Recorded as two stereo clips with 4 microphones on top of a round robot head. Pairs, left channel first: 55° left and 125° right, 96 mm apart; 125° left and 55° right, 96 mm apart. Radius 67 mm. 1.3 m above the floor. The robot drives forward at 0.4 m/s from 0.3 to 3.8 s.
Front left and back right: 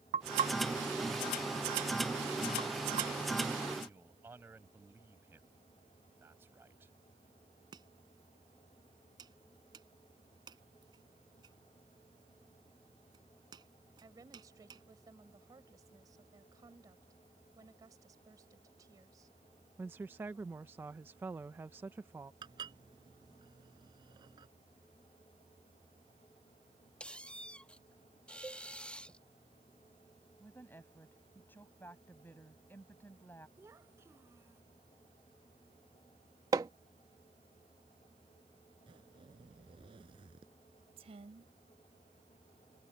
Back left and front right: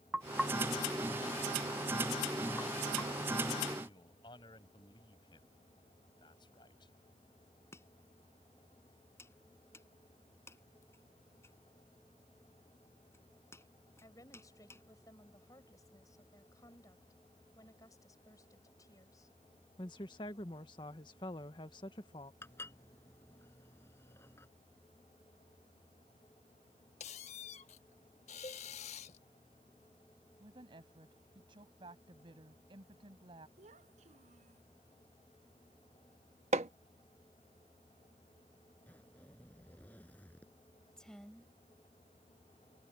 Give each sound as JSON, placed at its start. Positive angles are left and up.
{"t": 0.1, "sound": "knocking", "azimuth_deg": -140}
{"t": 3.9, "sound": "a man speaking", "azimuth_deg": 170}
{"t": 7.7, "sound": "chopping", "azimuth_deg": -170}
{"t": 14.0, "sound": "a woman speaking", "azimuth_deg": 180}
{"t": 19.8, "sound": "a woman speaking", "azimuth_deg": 170}
{"t": 22.4, "sound": "dishes clattering", "azimuth_deg": -170}
{"t": 27.0, "sound": "a squeak", "azimuth_deg": 135}
{"t": 28.4, "sound": "a cowbell", "azimuth_deg": 165}
{"t": 30.4, "sound": "a woman speaking", "azimuth_deg": -15}
{"t": 33.6, "sound": "a child speaking", "azimuth_deg": -55}
{"t": 36.5, "sound": "hammering", "azimuth_deg": -70}
{"t": 38.9, "sound": "a zipper", "azimuth_deg": -160}
{"t": 41.0, "sound": "a woman speaking", "azimuth_deg": -155}